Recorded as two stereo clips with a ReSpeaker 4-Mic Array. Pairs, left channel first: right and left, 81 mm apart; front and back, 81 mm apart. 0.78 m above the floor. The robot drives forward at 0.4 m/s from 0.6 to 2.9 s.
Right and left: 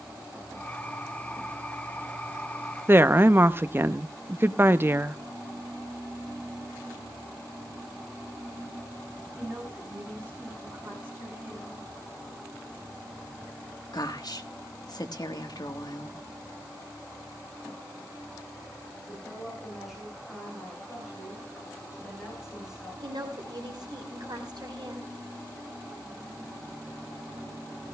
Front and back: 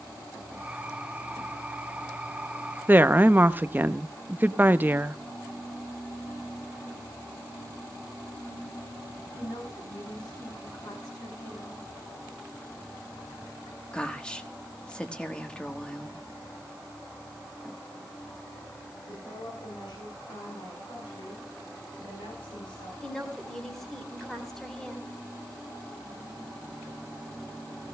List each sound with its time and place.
2.9 s a woman speaking: 130° left, 0.6 m
9.3 s a woman speaking: 30° left, 7 m
13.9 s a woman speaking: 75° right, 1.2 m
19.0 s a woman speaking: 5° left, 8.5 m
23.0 s a woman speaking: 85° left, 3.5 m